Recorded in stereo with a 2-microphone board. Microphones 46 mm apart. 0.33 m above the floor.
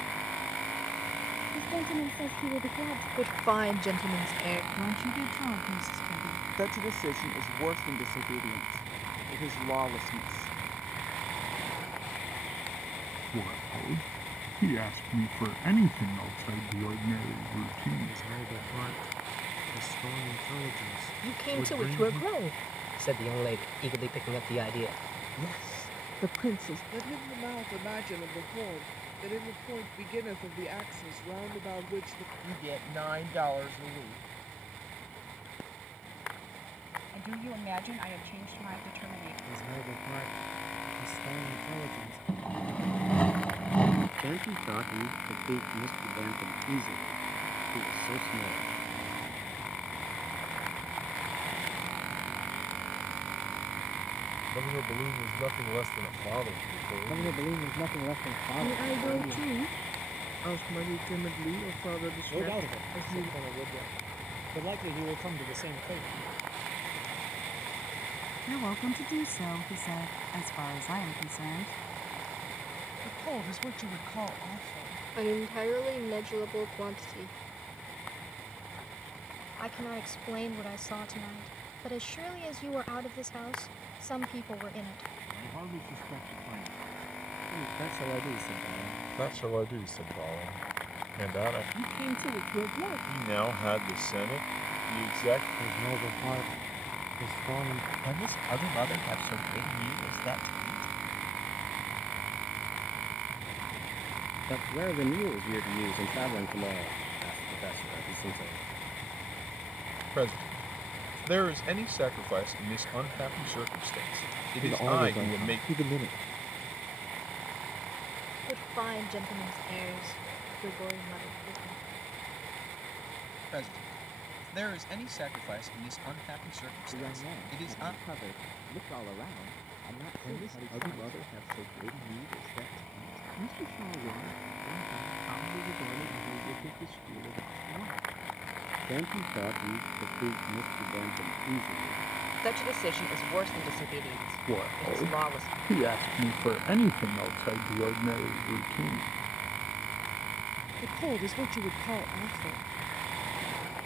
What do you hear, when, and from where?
1.5 s a woman speaking: 35° left (ahead or behind)
3.2 s a woman speaking: 10° left (ahead or behind)
4.7 s a woman speaking: centre (ahead or behind)
6.6 s a woman speaking: 85° right
13.3 s a man speaking: 65° left (ahead or behind)
18.1 s a man speaking: 10° left (ahead or behind)
21.2 s a man speaking: 30° left (ahead or behind)
25.4 s a woman speaking: 25° left (ahead or behind)
26.9 s a woman speaking: 20° right (ahead or behind)
32.4 s a woman speaking: 50° right (ahead or behind)
37.1 s a woman speaking: 55° right (ahead or behind)
39.5 s a man speaking: 75° left (ahead or behind)
42.3 s sawing: 30° left (ahead or behind)
44.2 s a man speaking: 35° right (ahead or behind)
54.5 s a man speaking: 5° left (ahead or behind)
57.1 s a man speaking: 40° left (ahead or behind)
58.6 s a woman speaking: 50° left (ahead or behind)
62.3 s a man speaking: 75° right (ahead or behind)
68.5 s a woman speaking: 55° left (ahead or behind)
73.0 s a woman speaking: 20° left (ahead or behind)
75.2 s a woman speaking: 15° right (ahead or behind)
79.6 s a woman speaking: 20° left (ahead or behind)
85.3 s a man speaking: 60° right (ahead or behind)
87.8 s a man speaking: 70° left (ahead or behind)
89.2 s a man speaking: 30° left (ahead or behind)
91.7 s a man speaking: 45° left (ahead or behind)
93.1 s a man speaking: 25° left (ahead or behind)
95.6 s a man speaking: 5° right (ahead or behind)
98.0 s a man speaking: 50° left (ahead or behind)
104.5 s a man speaking: 45° left (ahead or behind)
110.2 s a man speaking: 40° right (ahead or behind)
114.6 s a man speaking: 25° left (ahead or behind)
118.5 s a woman speaking: 20° right (ahead or behind)
123.5 s a man speaking: 10° right (ahead or behind)
126.9 s a man speaking: 40° left (ahead or behind)
130.2 s a man speaking: 5° left (ahead or behind)
133.4 s a man speaking: 20° right (ahead or behind)
138.8 s a man speaking: 60° right (ahead or behind)
142.4 s a woman speaking: 20° left (ahead or behind)
144.5 s a man speaking: 50° left (ahead or behind)
150.8 s a woman speaking: 10° left (ahead or behind)